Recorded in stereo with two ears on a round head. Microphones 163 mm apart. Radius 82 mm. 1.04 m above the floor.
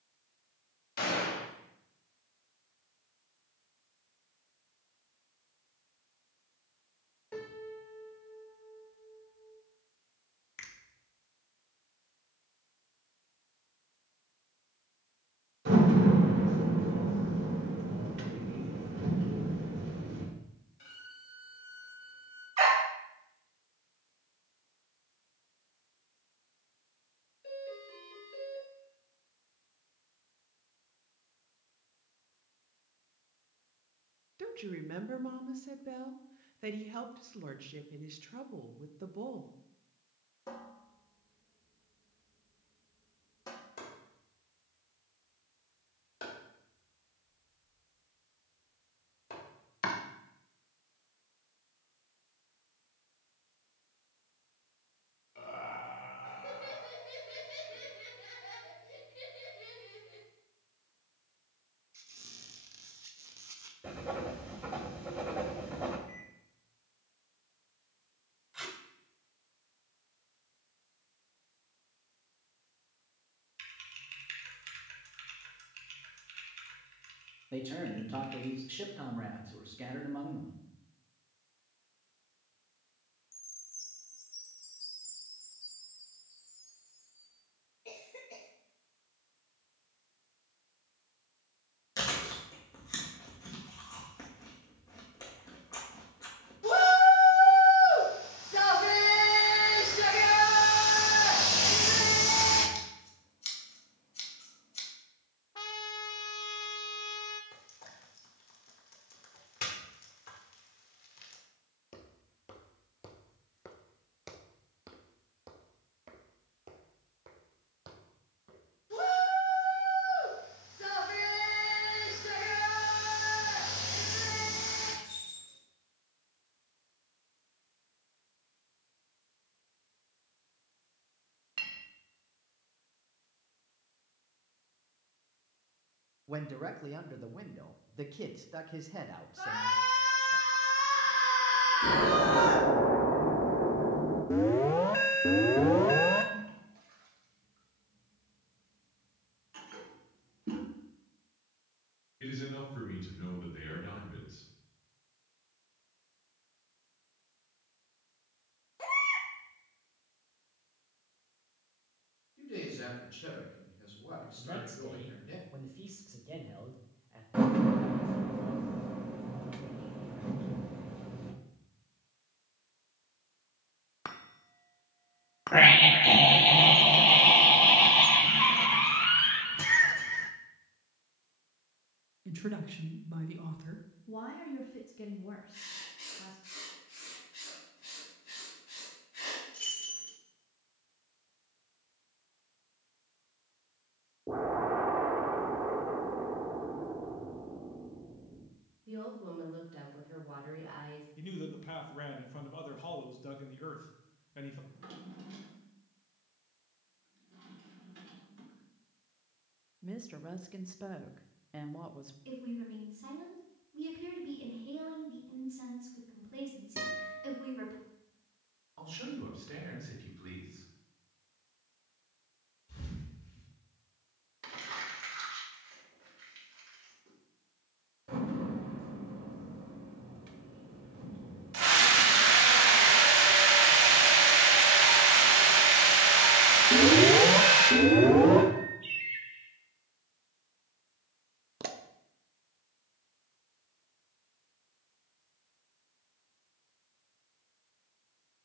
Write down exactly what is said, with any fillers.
Don't you remember, Mamma, said Belle, that he helped his lordship in his trouble with the bull? They turned and talked to Leif's ship comrades who were scattered among them. When directly under the window, the kid stuck his head out, saying, It is enough for me to know that they are diamonds. Two days after Cherokee and his wife started Next building day, their den, when the feast was again held, at Introduction by the author. Why are your fits getting worse? Last The old woman looked up with her watery eyes. He knew that the path ran in front of other hollows dug in the earth, and he thought, Mister Ruskin spoke, and what was... If we remain silent, we appear to be inhaling the incense with complacency. If we rep... I'll show you upstairs, if you please.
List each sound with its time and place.
1.0 s a gunshot: 55° left (ahead or behind), 1.3 m
7.3 s a piano: 10° left (ahead or behind), 1.0 m
10.6 s a finger snap: 65° left (ahead or behind), 0.9 m
15.7 s a door slam: 70° right (ahead or behind), 2.5 m
20.8 s a violin: 80° left, 3 m
22.6 s a dog barking: 35° right (ahead or behind), 1.2 m
27.4 s a doorbell: 60° left (ahead or behind), 2.5 m
34.4 s a woman speaking: 50° right (ahead or behind), 0.6 m
40.5 s a cupboard door: 20° left (ahead or behind), 1.0 m
43.8 s chopping: 55° left (ahead or behind), 2.5 m
49.8 s chopping: 50° left (ahead or behind), 1.1 m
55.4 s laughter: 65° left (ahead or behind), 4 m
61.9 s a squeak: 15° right (ahead or behind), 0.7 m
63.8 s writing: 10° right (ahead or behind), 1.1 m
66.1 s a microwave: 75° left (ahead or behind), 2.5 m
68.5 s tape being pulled: centre (ahead or behind), 1.2 m
73.6 s typing on a keyboard: 40° right (ahead or behind), 1.5 m
77.5 s a man speaking: 10° right (ahead or behind), 1.7 m
83.3 s a chime: 60° left (ahead or behind), 3.5 m
87.8 s a cough: 60° left (ahead or behind), 1.4 m
92.0 s chewing: 20° left (ahead or behind), 1.8 m
96.6 s a shout: 70° left (ahead or behind), 3 m
102.8 s scissors: 35° left (ahead or behind), 1.5 m
105.5 s a trumpet: 20° left (ahead or behind), 0.5 m
107.5 s frying: 55° left (ahead or behind), 1.4 m
111.9 s footsteps: 50° left (ahead or behind), 1.5 m; by 118.6 s 55° right (ahead or behind), 2.5 m
118.9 s a shout: 70° left (ahead or behind), 3.5 m
125.0 s keys jangling: 85° left, 4 m
131.6 s a clink: 25° right (ahead or behind), 0.6 m
136.3 s a man speaking: 20° right (ahead or behind), 0.6 m
139.4 s a shout: 75° left (ahead or behind), 3 m
141.8 s an explosion: 65° left (ahead or behind), 4 m
144.3 s an alarm: 15° left (ahead or behind), 0.5 m
146.3 s a toilet flushing: 55° right (ahead or behind), 1.1 m
152.2 s a man speaking: 75° left (ahead or behind), 4.5 m
158.8 s a baby crying: 25° left (ahead or behind), 1.0 m
162.4 s a man speaking: 75° left (ahead or behind), 3.5 m
164.4 s a man speaking: 15° right (ahead or behind), 1.2 m
167.3 s a door slam: 10° right (ahead or behind), 1.0 m
174.1 s a chime: 20° left (ahead or behind), 0.6 m
175.5 s a scream: 15° left (ahead or behind), 0.6 m
182.2 s a man speaking: 65° right (ahead or behind), 1.0 m
184.1 s a woman speaking: 60° left (ahead or behind), 0.8 m
185.5 s writing: 65° left (ahead or behind), 4.5 m
189.5 s keys jangling: 10° left (ahead or behind), 0.6 m
194.3 s an explosion: 15° right (ahead or behind), 0.6 m
198.9 s a woman speaking: 70° right (ahead or behind), 2 m
201.2 s a man speaking: 40° left (ahead or behind), 0.9 m
204.7 s a drawer: 75° right (ahead or behind), 1.6 m
209.8 s a woman speaking: 5° right (ahead or behind), 0.6 m
212.2 s a woman speaking: 65° right (ahead or behind), 2.5 m
216.8 s a guitar: 15° right (ahead or behind), 2 m
218.8 s a man speaking: 70° right (ahead or behind), 2.5 m
222.7 s a thud: 65° left (ahead or behind), 4.5 m
224.4 s crumpling: 70° right (ahead or behind), 2.5 m
228.1 s a door slam: 50° right (ahead or behind), 1.6 m
231.5 s a scream: 80° right, 2 m
236.7 s an alarm: 10° right (ahead or behind), 1.5 m
238.5 s a bird: 35° right (ahead or behind), 0.8 m
241.6 s a pop: 55° right (ahead or behind), 0.6 m